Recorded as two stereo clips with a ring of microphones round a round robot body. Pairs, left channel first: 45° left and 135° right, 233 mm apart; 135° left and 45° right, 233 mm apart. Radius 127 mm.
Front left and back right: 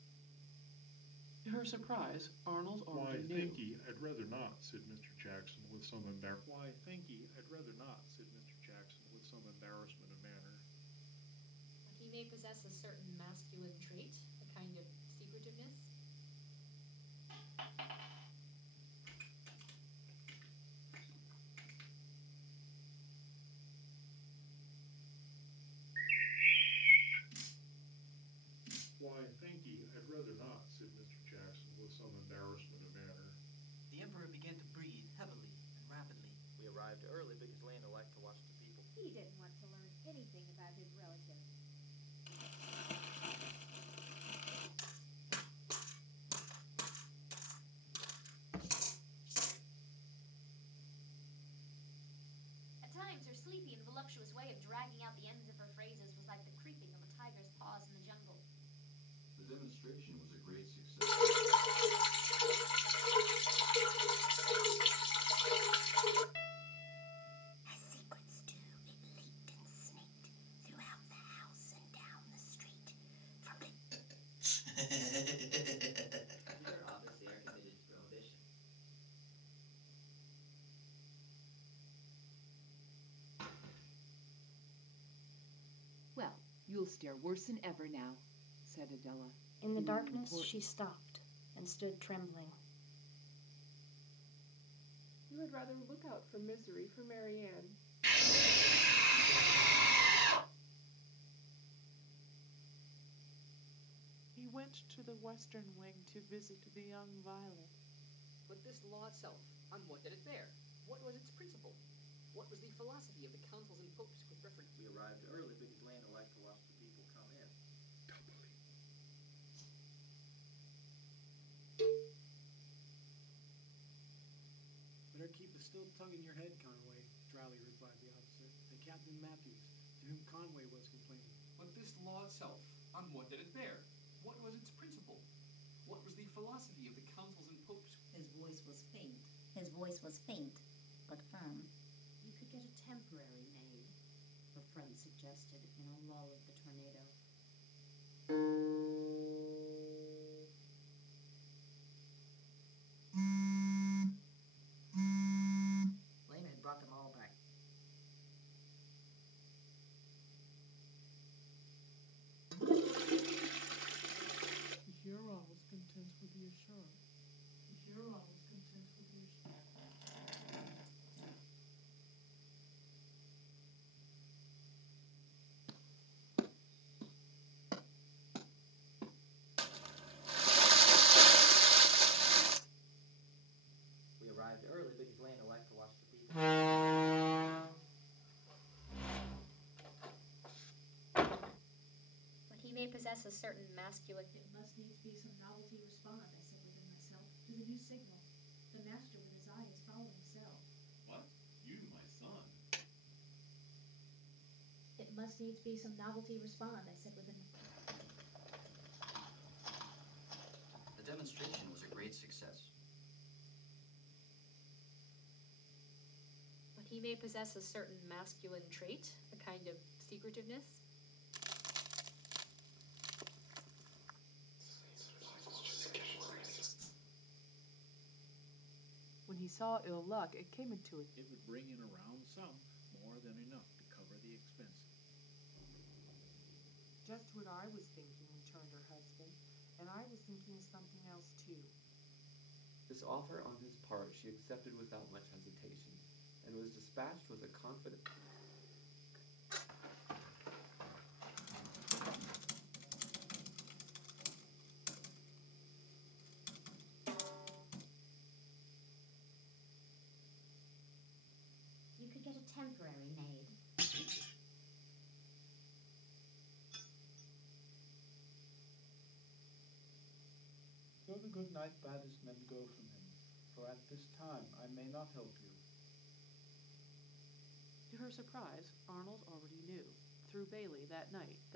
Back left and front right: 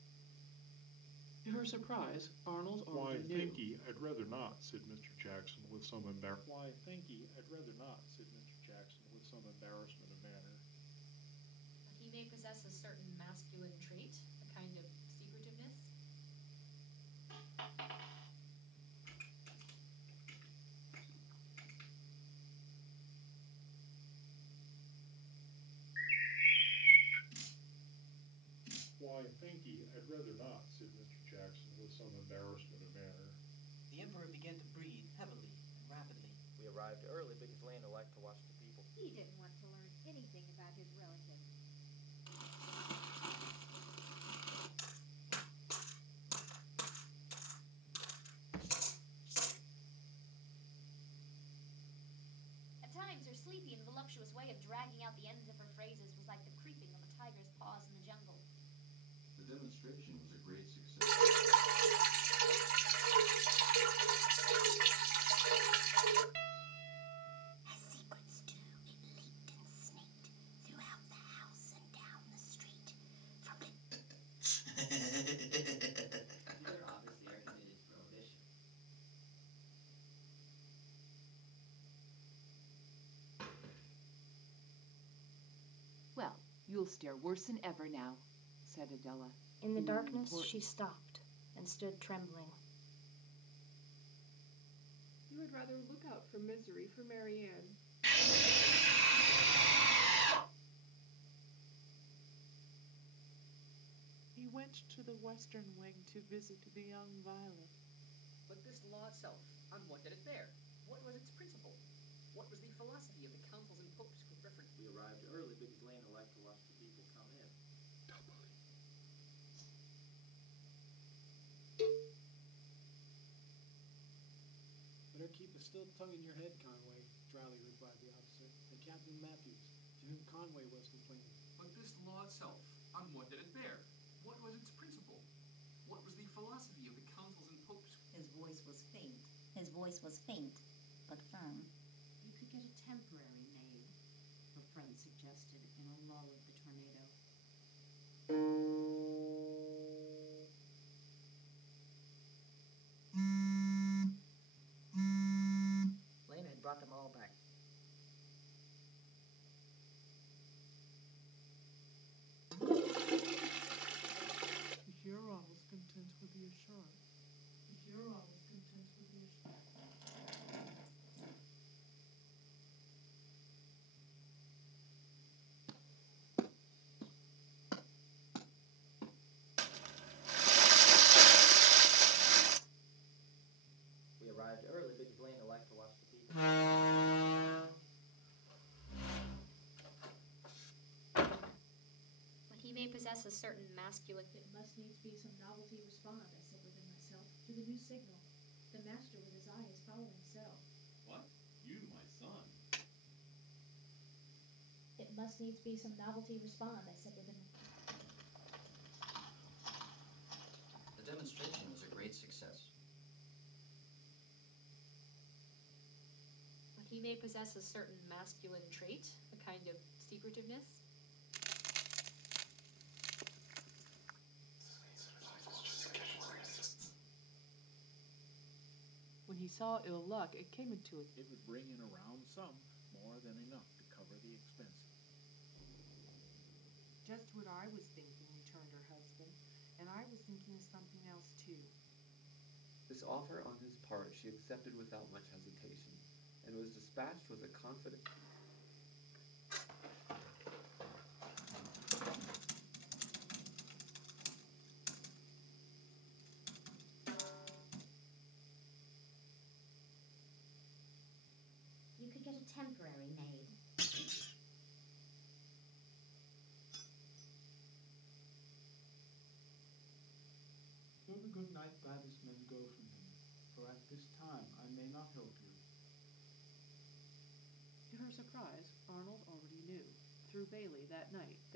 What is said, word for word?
To her surprise, Arnold already knew. "Why, thanky, I'd rather not," said Mr. Jackson, with some embar- "Why, thanky, I'd rather not," said Mr. Jackson, with some embarrassment of manner. "He may possess a certain masculine trait, a kind of secretiveness." "Why, thanky, I'd rather not," said Mister Jackson, with some embarrassment of manner. The Emperor began to breathe heavily and rapidly. "We arrived early because Lena liked to watch the people." He didn't want to learn anything about his relatives. At times, her sleepy and voluptuous way of dragging out the ends of her phrases was like the creeping of a tiger's paws in the jungle. The demonstration was a great success. A secret stew, it leaked and snaked throughout the house and down the street. From the... They're obviously are committed to prohibition. "Well, you'll stare worse than ever now," said Adela. In the darkness, she stopped and stood trembling. "You had rather look out for misery for Marianne." He went to the western wing to visit the young Violet. "But this law itself, on what did it bear? What was its principle? What was the philosophy of the councils and popes with reference?" "We arrived early because Lena liked to watch the people come in." Doubly. "Better keep a still tongue in your head, Conway," dryly replied the officer, to Captain Matthews, to whom Conway was complaining. "But this law itself, on what did it bear? What was its principle? What was the philosophy of the councils and popes?" His voice was faint. His voice was faint, but firm. "You could get a temporary maid," her friend suggested in a lull of the tornado. Lena had brought them all back. "The Fuhrer was content with the assurance. The Fuhrer was content with the assurance." "We arrived early because Lena liked to watch the people." "But he may possess a certain masculine..." "It must needs be some novelty respond," I said within myself, "to the new signal. The master with his eye is following so." "What? You, my son?" "It must needs be some novelty respond," I said within myself. The demonstration was a great success. "But he may possess a certain masculine trait, a kind of secretiveness." When he saw ill luck, it came into it. It would bring in a round sum, more than enough to cover the expenses. "Just what I was thinking," returned her husband, "and I was thinking something else too." This offer on his part she accepted without much hesitation, and was dispatched with a confident... "You could get a temporary maid." "Till the good knight bade his men go from him, for at this time I may not help you." To her surprise, Arnold already knew, through Bailey that night,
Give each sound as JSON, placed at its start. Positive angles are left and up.
{"t": 1.4, "sound": "a woman speaking", "azimuth_deg": 175, "distance_m": 1.6}
{"t": 2.9, "sound": "a man speaking", "azimuth_deg": -115, "distance_m": 1.6}
{"t": 6.5, "sound": "a man speaking", "azimuth_deg": -165, "distance_m": 1.0}
{"t": 11.8, "sound": "a woman speaking", "azimuth_deg": 160, "distance_m": 3.0}
{"t": 17.3, "sound": "a dropped coin", "azimuth_deg": 180, "distance_m": 4.0}
{"t": 19.0, "sound": "a pop", "azimuth_deg": 180, "distance_m": 5.0}
{"t": 26.0, "sound": "a bird", "azimuth_deg": 170, "distance_m": 1.0}
{"t": 27.3, "sound": "dripping", "azimuth_deg": -175, "distance_m": 6.0}
{"t": 29.0, "sound": "a man speaking", "azimuth_deg": -175, "distance_m": 7.5}
{"t": 33.9, "sound": "a man speaking", "azimuth_deg": -160, "distance_m": 2.0}
{"t": 36.6, "sound": "a man speaking", "azimuth_deg": -125, "distance_m": 1.3}
{"t": 39.0, "sound": "a woman speaking", "azimuth_deg": 155, "distance_m": 1.2}
{"t": 42.3, "sound": "crumpling", "azimuth_deg": 80, "distance_m": 1.3}
{"t": 44.8, "sound": "a dropped coin", "azimuth_deg": 150, "distance_m": 3.5}
{"t": 48.5, "sound": "a thud", "azimuth_deg": 145, "distance_m": 2.0}
{"t": 52.8, "sound": "a woman speaking", "azimuth_deg": -170, "distance_m": 3.0}
{"t": 59.4, "sound": "a man speaking", "azimuth_deg": -150, "distance_m": 6.0}
{"t": 61.0, "sound": "dripping", "azimuth_deg": -15, "distance_m": 1.0}
{"t": 66.3, "sound": "a piano", "azimuth_deg": -25, "distance_m": 0.9}
{"t": 67.7, "sound": "whispering", "azimuth_deg": -20, "distance_m": 0.6}
{"t": 73.9, "sound": "laughter", "azimuth_deg": 180, "distance_m": 5.0}
{"t": 76.6, "sound": "a man speaking", "azimuth_deg": 170, "distance_m": 5.5}
{"t": 83.4, "sound": "a squeak", "azimuth_deg": -140, "distance_m": 1.4}
{"t": 86.2, "sound": "a woman speaking", "azimuth_deg": -130, "distance_m": 0.7}
{"t": 89.6, "sound": "a woman speaking", "azimuth_deg": 90, "distance_m": 0.9}
{"t": 95.3, "sound": "a woman speaking", "azimuth_deg": 115, "distance_m": 1.0}
{"t": 98.0, "sound": "a scream", "azimuth_deg": -175, "distance_m": 8.0}
{"t": 104.4, "sound": "a woman speaking", "azimuth_deg": -50, "distance_m": 0.8}
{"t": 108.5, "sound": "a man speaking", "azimuth_deg": 155, "distance_m": 2.0}
{"t": 114.8, "sound": "a man speaking", "azimuth_deg": 180, "distance_m": 6.0}
{"t": 118.1, "sound": "whispering", "azimuth_deg": -160, "distance_m": 1.5}
{"t": 119.5, "sound": "a whoosh", "azimuth_deg": -170, "distance_m": 3.5}
{"t": 121.8, "sound": "a cowbell", "azimuth_deg": -175, "distance_m": 3.0}
{"t": 125.1, "sound": "a man speaking", "azimuth_deg": -175, "distance_m": 1.7}
{"t": 131.6, "sound": "a man speaking", "azimuth_deg": 165, "distance_m": 4.5}
{"t": 138.1, "sound": "a woman speaking", "azimuth_deg": 170, "distance_m": 5.0}
{"t": 139.6, "sound": "a woman speaking", "azimuth_deg": 95, "distance_m": 1.4}
{"t": 142.2, "sound": "a woman speaking", "azimuth_deg": 110, "distance_m": 2.0}
{"t": 148.3, "sound": "a guitar", "azimuth_deg": -165, "distance_m": 4.5}
{"t": 153.1, "sound": "a phone buzzing", "azimuth_deg": -135, "distance_m": 0.8}
{"t": 156.3, "sound": "a man speaking", "azimuth_deg": -130, "distance_m": 1.9}
{"t": 162.5, "sound": "a toilet flushing", "azimuth_deg": -130, "distance_m": 1.1}
{"t": 164.9, "sound": "a woman speaking", "azimuth_deg": 45, "distance_m": 1.3}
{"t": 167.7, "sound": "a woman speaking", "azimuth_deg": -165, "distance_m": 4.5}
{"t": 169.4, "sound": "dripping", "azimuth_deg": -155, "distance_m": 4.5}
{"t": 175.7, "sound": "footsteps", "azimuth_deg": -100, "distance_m": 1.0}
{"t": 179.6, "sound": "crumpling", "azimuth_deg": -85, "distance_m": 0.6}
{"t": 184.2, "sound": "a man speaking", "azimuth_deg": -165, "distance_m": 1.9}
{"t": 186.3, "sound": "a door slam", "azimuth_deg": 130, "distance_m": 0.6}
{"t": 192.5, "sound": "a woman speaking", "azimuth_deg": -55, "distance_m": 1.1}
{"t": 194.3, "sound": "a woman speaking", "azimuth_deg": -150, "distance_m": 8.0}
{"t": 201.1, "sound": "a man speaking", "azimuth_deg": -150, "distance_m": 8.0}
{"t": 202.7, "sound": "a clap", "azimuth_deg": 165, "distance_m": 1.5}
{"t": 205.0, "sound": "a woman speaking", "azimuth_deg": -175, "distance_m": 1.6}
{"t": 207.5, "sound": "chewing", "azimuth_deg": 145, "distance_m": 3.0}
{"t": 211.0, "sound": "a man speaking", "azimuth_deg": -160, "distance_m": 3.5}
{"t": 216.8, "sound": "a woman speaking", "azimuth_deg": 130, "distance_m": 1.6}
{"t": 221.3, "sound": "a crack", "azimuth_deg": -70, "distance_m": 0.6}
{"t": 224.6, "sound": "whispering", "azimuth_deg": 155, "distance_m": 1.7}
{"t": 226.8, "sound": "a whoosh", "azimuth_deg": -155, "distance_m": 7.0}
{"t": 229.3, "sound": "a woman speaking", "azimuth_deg": 105, "distance_m": 0.7}
{"t": 231.2, "sound": "a man speaking", "azimuth_deg": -155, "distance_m": 0.8}
{"t": 235.5, "sound": "a splash", "azimuth_deg": -160, "distance_m": 2.5}
{"t": 237.1, "sound": "a woman speaking", "azimuth_deg": -20, "distance_m": 1.3}
{"t": 242.9, "sound": "a man speaking", "azimuth_deg": 180, "distance_m": 2.5}
{"t": 248.1, "sound": "a drawer", "azimuth_deg": 155, "distance_m": 4.0}
{"t": 249.7, "sound": "running footsteps", "azimuth_deg": -170, "distance_m": 3.0}
{"t": 251.4, "sound": "typing on a keyboard", "azimuth_deg": 100, "distance_m": 1.3}
{"t": 257.1, "sound": "a snare drum", "azimuth_deg": 170, "distance_m": 1.1}
{"t": 262.0, "sound": "a woman speaking", "azimuth_deg": 180, "distance_m": 3.0}
{"t": 263.8, "sound": "a clunk", "azimuth_deg": 145, "distance_m": 1.4}
{"t": 266.7, "sound": "keys jangling", "azimuth_deg": -150, "distance_m": 3.0}
{"t": 271.1, "sound": "a man speaking", "azimuth_deg": 140, "distance_m": 3.5}
{"t": 277.9, "sound": "a woman speaking", "azimuth_deg": 135, "distance_m": 0.7}